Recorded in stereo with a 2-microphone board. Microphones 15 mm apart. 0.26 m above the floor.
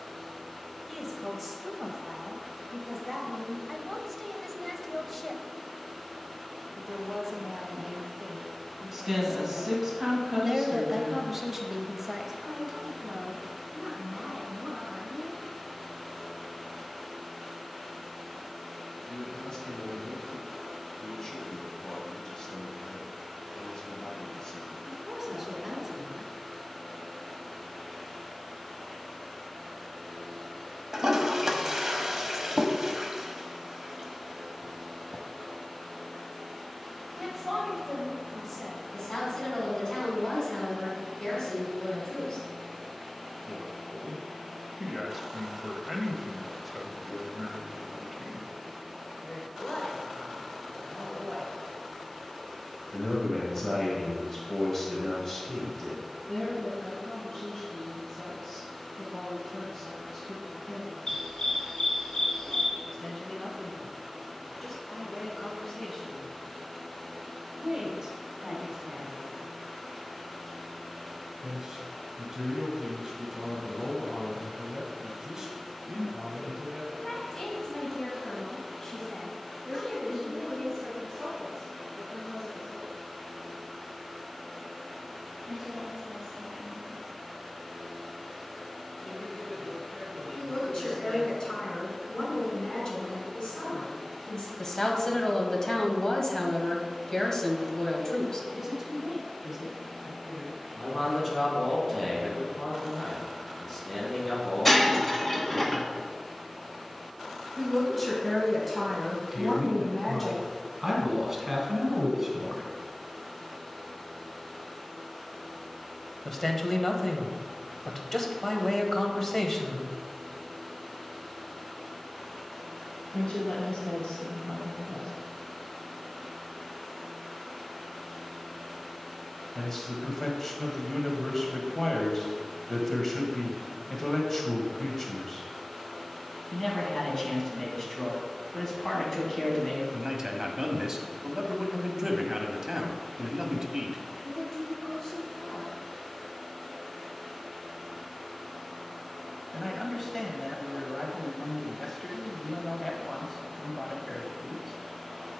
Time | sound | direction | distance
0.9 | a woman speaking | 5° left (ahead or behind) | 0.9 m
3.7 | a woman speaking | centre (ahead or behind) | 0.9 m
6.8 | a woman speaking | 5° left (ahead or behind) | 1.1 m
8.9 | a woman speaking | 10° right (ahead or behind) | 1.7 m
10.4 | a woman speaking | 20° right (ahead or behind) | 0.9 m
12.4 | a woman speaking | 30° right (ahead or behind) | 2.5 m
19.0 | a man speaking | 40° left (ahead or behind) | 1.6 m
24.9 | a woman speaking | 15° right (ahead or behind) | 2.0 m
30.9 | a toilet flushing | 30° right (ahead or behind) | 1.1 m
37.1 | a woman speaking | 5° left (ahead or behind) | 1.6 m
38.9 | a woman speaking | 40° left (ahead or behind) | 2 m
43.5 | a man speaking | centre (ahead or behind) | 1.0 m
49.2 | a woman speaking | 65° left (ahead or behind) | 3 m
52.9 | a man speaking | 20° left (ahead or behind) | 1.6 m
56.3 | a woman speaking | 20° left (ahead or behind) | 3 m
61.1 | a dog barking | 70° left (ahead or behind) | 2.5 m
62.8 | a man speaking | 5° left (ahead or behind) | 3 m
67.6 | a woman speaking | 30° right (ahead or behind) | 1.6 m
71.4 | a man speaking | 40° right (ahead or behind) | 1.9 m
76.9 | a woman speaking | 35° left (ahead or behind) | 1.8 m
79.6 | a woman speaking | 15° left (ahead or behind) | 2 m
85.5 | a woman speaking | 10° right (ahead or behind) | 3 m
89.0 | a man speaking | 25° left (ahead or behind) | 2.5 m
90.3 | a woman speaking | 55° left (ahead or behind) | 2.5 m
94.6 | a woman speaking | 30° left (ahead or behind) | 1.3 m
98.5 | a woman speaking | 5° left (ahead or behind) | 2 m
100.8 | a man speaking | 5° left (ahead or behind) | 3 m
104.7 | breaking glass | 15° left (ahead or behind) | 1.2 m
107.6 | a woman speaking | 5° left (ahead or behind) | 1.3 m
109.3 | a man speaking | 5° right (ahead or behind) | 2 m
116.2 | a man speaking | 15° left (ahead or behind) | 0.9 m
123.1 | a woman speaking | 65° left (ahead or behind) | 3 m
129.6 | a man speaking | 20° left (ahead or behind) | 1.4 m
136.5 | a man speaking | 20° left (ahead or behind) | 2.5 m
139.9 | a man speaking | 30° right (ahead or behind) | 1.2 m
144.2 | a woman speaking | 30° left (ahead or behind) | 1.2 m
149.5 | a man speaking | 15° left (ahead or behind) | 1.3 m